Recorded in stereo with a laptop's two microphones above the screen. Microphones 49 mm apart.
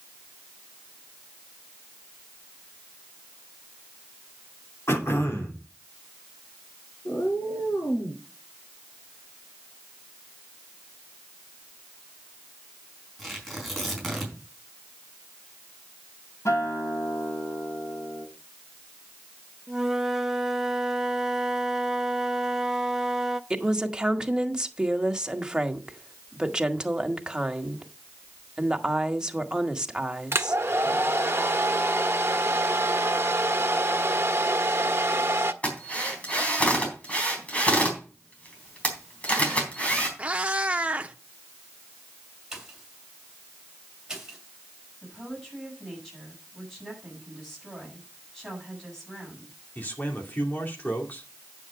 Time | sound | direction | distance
4.9 | throat clearing | 60° left (ahead or behind) | 3 m
7.0 | a cat meowing | 50° left (ahead or behind) | 1.9 m
13.2 | tearing paper | centre (ahead or behind) | 4.5 m
16.4 | a guitar | 75° left (ahead or behind) | 5 m
19.7 | a flute | 10° right (ahead or behind) | 0.7 m
23.5 | a woman speaking | 15° right (ahead or behind) | 1.6 m
30.3 | a hair dryer | 55° right (ahead or behind) | 1.2 m
35.6 | a drill | 25° left (ahead or behind) | 4 m
40.2 | a cat meowing | 25° right (ahead or behind) | 0.6 m
42.5 | a pop | 10° right (ahead or behind) | 3 m
45.0 | a woman speaking | 5° left (ahead or behind) | 7.5 m
49.8 | a man speaking | 40° left (ahead or behind) | 2.5 m